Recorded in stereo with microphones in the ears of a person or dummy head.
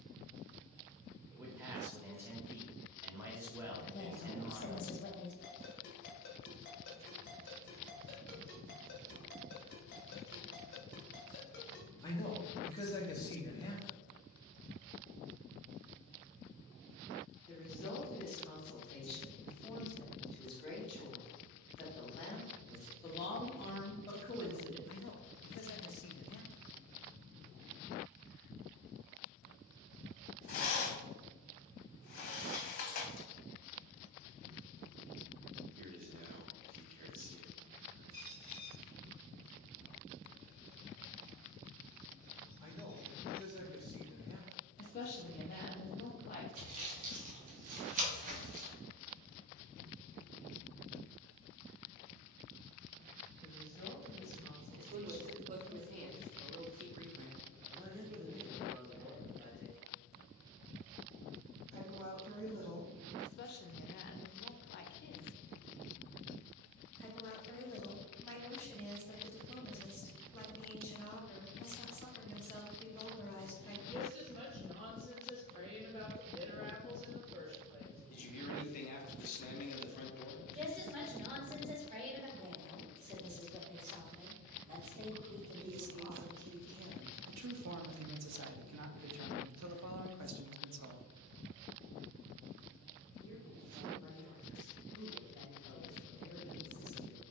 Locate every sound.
1.3 s a man speaking: 10° right (ahead or behind), 0.7 m
3.9 s a woman speaking: 55° left (ahead or behind), 0.7 m
5.4 s a ringtone: 55° left (ahead or behind), 1.3 m
12.0 s a man speaking: 20° left (ahead or behind), 1.0 m
17.5 s a woman speaking: 5° left (ahead or behind), 1.5 m
23.0 s a woman speaking: 20° left (ahead or behind), 1.1 m
24.9 s a man speaking: 75° left (ahead or behind), 0.6 m
30.5 s a rattle: 50° left (ahead or behind), 0.8 m
35.8 s a man speaking: 40° right (ahead or behind), 0.7 m
38.1 s a dropped coin: 40° right (ahead or behind), 1.8 m
42.6 s a man speaking: 25° right (ahead or behind), 1.3 m
44.8 s a woman speaking: 40° left (ahead or behind), 0.7 m
46.6 s sawing: 40° right (ahead or behind), 1.1 m
53.4 s a woman speaking: 20° left (ahead or behind), 1.5 m
54.8 s a man speaking: 40° right (ahead or behind), 0.6 m
57.7 s a man speaking: 10° right (ahead or behind), 0.7 m
61.7 s a woman speaking: 60° right (ahead or behind), 1.6 m
63.2 s a woman speaking: 55° left (ahead or behind), 0.6 m
67.0 s a woman speaking: 15° left (ahead or behind), 1.2 m
73.9 s a woman speaking: 30° right (ahead or behind), 1.3 m
78.1 s a man speaking: 45° left (ahead or behind), 1.0 m
80.5 s a woman speaking: 30° right (ahead or behind), 0.9 m
82.4 s a woman speaking: 40° right (ahead or behind), 1.7 m
85.6 s a woman speaking: 55° right (ahead or behind), 0.6 m
87.3 s a man speaking: 85° right, 0.6 m
93.2 s a man speaking: 35° right (ahead or behind), 1.4 m